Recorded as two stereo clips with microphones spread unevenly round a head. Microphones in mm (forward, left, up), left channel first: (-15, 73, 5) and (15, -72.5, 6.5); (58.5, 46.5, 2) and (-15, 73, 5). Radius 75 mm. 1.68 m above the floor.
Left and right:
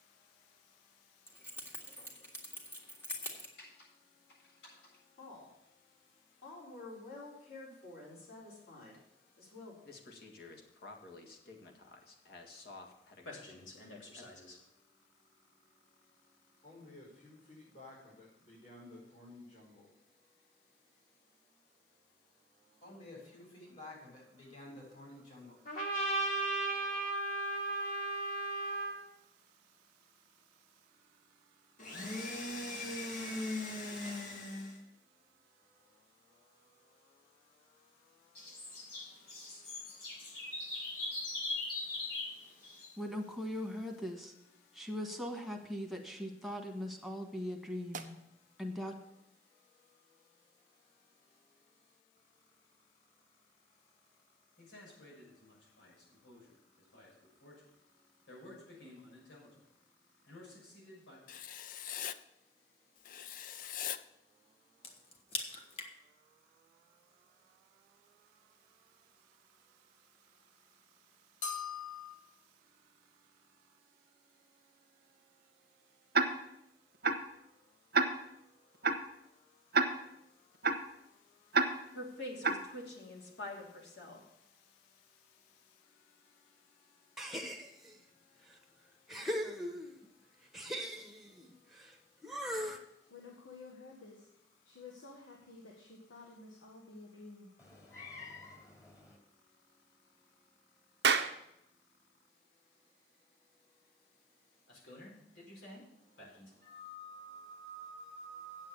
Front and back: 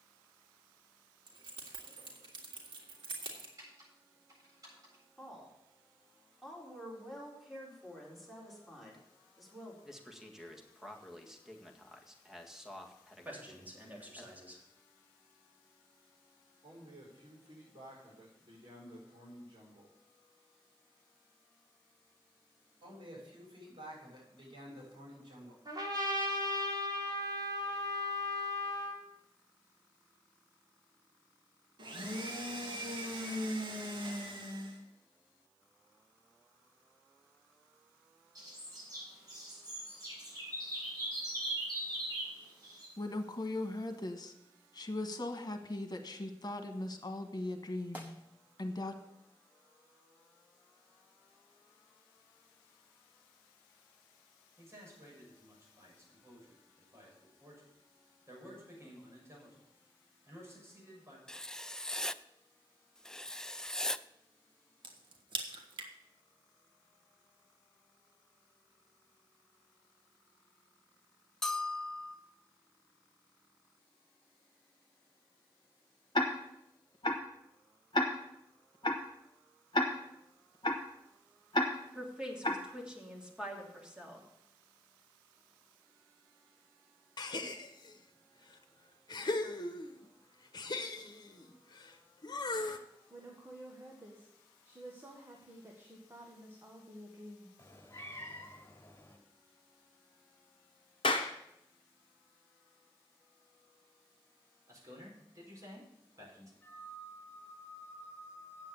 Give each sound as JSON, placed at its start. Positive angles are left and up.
{"t": 1.3, "sound": "keys jangling", "azimuth_deg": 175, "distance_m": 1.8}
{"t": 3.6, "sound": "typing on a keyboard", "azimuth_deg": 120, "distance_m": 8.0}
{"t": 5.2, "sound": "a woman speaking", "azimuth_deg": 70, "distance_m": 4.5}
{"t": 9.8, "sound": "a man speaking", "azimuth_deg": 75, "distance_m": 1.9}
{"t": 13.2, "sound": "a man speaking", "azimuth_deg": 90, "distance_m": 3.5}
{"t": 16.6, "sound": "a man speaking", "azimuth_deg": 140, "distance_m": 5.0}
{"t": 22.8, "sound": "a man speaking", "azimuth_deg": 145, "distance_m": 6.0}
{"t": 25.6, "sound": "a trumpet", "azimuth_deg": 130, "distance_m": 2.5}
{"t": 31.8, "sound": "a blender", "azimuth_deg": 145, "distance_m": 2.5}
{"t": 38.4, "sound": "a bird", "azimuth_deg": 125, "distance_m": 6.5}
{"t": 43.0, "sound": "a woman speaking", "azimuth_deg": 10, "distance_m": 1.5}
{"t": 47.9, "sound": "tearing paper", "azimuth_deg": -120, "distance_m": 0.8}
{"t": 54.6, "sound": "a man speaking", "azimuth_deg": 105, "distance_m": 6.5}
{"t": 61.3, "sound": "writing", "azimuth_deg": 65, "distance_m": 0.5}
{"t": 64.8, "sound": "a crack", "azimuth_deg": 155, "distance_m": 1.3}
{"t": 71.4, "sound": "a bell", "azimuth_deg": 65, "distance_m": 1.6}
{"t": 76.2, "sound": "ticking", "azimuth_deg": -70, "distance_m": 1.1}
{"t": 82.0, "sound": "a woman speaking", "azimuth_deg": 85, "distance_m": 3.0}
{"t": 87.2, "sound": "a gasp", "azimuth_deg": 10, "distance_m": 1.1}
{"t": 93.1, "sound": "a woman speaking", "azimuth_deg": 100, "distance_m": 1.7}
{"t": 97.6, "sound": "a cat meowing", "azimuth_deg": 35, "distance_m": 2.0}
{"t": 101.0, "sound": "a clap", "azimuth_deg": -65, "distance_m": 0.7}
{"t": 104.7, "sound": "a man speaking", "azimuth_deg": 115, "distance_m": 5.5}
{"t": 106.6, "sound": "a flute", "azimuth_deg": 40, "distance_m": 5.5}